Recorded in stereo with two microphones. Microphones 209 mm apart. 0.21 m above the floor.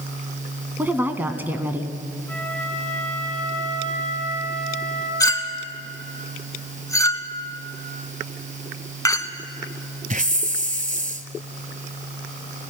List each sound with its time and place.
0.8 s a woman speaking: 10° right (ahead or behind), 1.6 m
2.3 s a flute: 5° left (ahead or behind), 4 m
5.2 s a clink: 15° left (ahead or behind), 1.0 m
10.1 s a hiss: 40° right (ahead or behind), 0.9 m